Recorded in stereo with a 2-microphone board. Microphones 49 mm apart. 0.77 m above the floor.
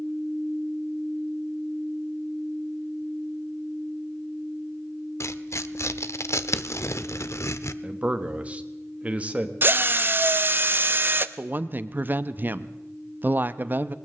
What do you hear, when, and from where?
5.2 s tearing paper: 70° left (ahead or behind), 0.7 m
7.8 s a man speaking: 30° right (ahead or behind), 1.2 m
9.6 s a drill: 45° right (ahead or behind), 0.5 m
11.4 s a woman speaking: 40° right (ahead or behind), 0.6 m